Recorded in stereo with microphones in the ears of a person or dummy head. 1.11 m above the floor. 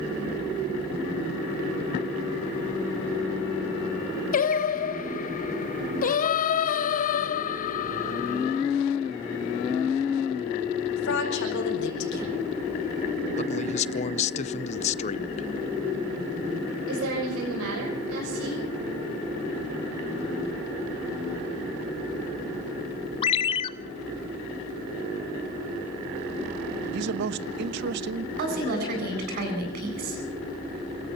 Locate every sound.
4.3 s singing: 45° left (ahead or behind), 0.9 m
11.0 s a woman speaking: 70° left (ahead or behind), 5 m
13.4 s a man speaking: 40° left (ahead or behind), 0.8 m
16.9 s a woman speaking: 80° right, 6.5 m
23.2 s a ringtone: 35° left (ahead or behind), 0.8 m
26.9 s a man speaking: 65° right (ahead or behind), 1.0 m
28.4 s a woman speaking: 60° right (ahead or behind), 8 m